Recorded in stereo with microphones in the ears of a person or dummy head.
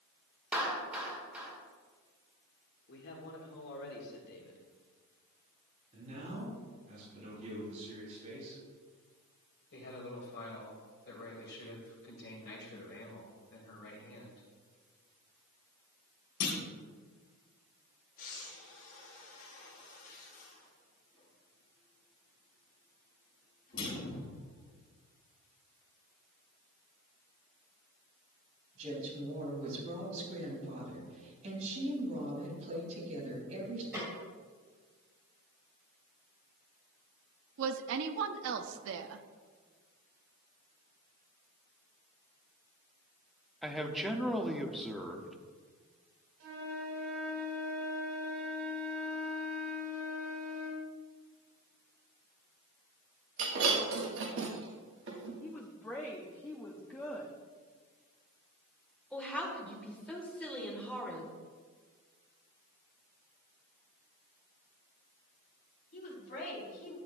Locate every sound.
0.5 s a clap: 10° right (ahead or behind), 2 m
2.9 s a man speaking: 60° left (ahead or behind), 2 m
5.9 s a man speaking: 45° right (ahead or behind), 4 m
9.7 s a man speaking: 70° left (ahead or behind), 2.0 m
16.4 s a clunk: 60° left (ahead or behind), 1.6 m
18.2 s breathing: 45° left (ahead or behind), 2.5 m
23.8 s a clunk: 30° left (ahead or behind), 2.5 m
28.8 s a woman speaking: 45° right (ahead or behind), 3.5 m
33.9 s a snare drum: 20° right (ahead or behind), 3 m
37.6 s a woman speaking: 75° right (ahead or behind), 0.6 m
43.6 s a man speaking: 5° right (ahead or behind), 0.8 m
46.4 s a flute: 80° right, 3 m
53.4 s breaking glass: 60° right (ahead or behind), 1.7 m
55.4 s a woman speaking: 15° left (ahead or behind), 0.7 m
59.1 s a woman speaking: 5° left (ahead or behind), 1.9 m
65.9 s a woman speaking: 40° left (ahead or behind), 4 m